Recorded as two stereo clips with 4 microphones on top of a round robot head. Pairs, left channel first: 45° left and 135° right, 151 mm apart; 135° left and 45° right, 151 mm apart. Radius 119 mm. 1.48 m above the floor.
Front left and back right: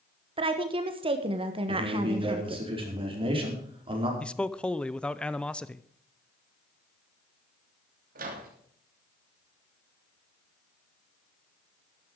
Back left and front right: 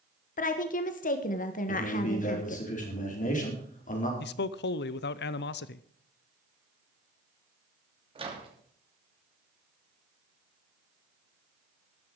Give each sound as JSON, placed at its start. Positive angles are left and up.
{"t": 0.4, "sound": "a woman speaking", "azimuth_deg": 170, "distance_m": 1.2}
{"t": 1.7, "sound": "a man speaking", "azimuth_deg": 170, "distance_m": 4.5}
{"t": 4.2, "sound": "a man speaking", "azimuth_deg": 130, "distance_m": 0.6}
{"t": 8.2, "sound": "a microwave", "azimuth_deg": -100, "distance_m": 3.0}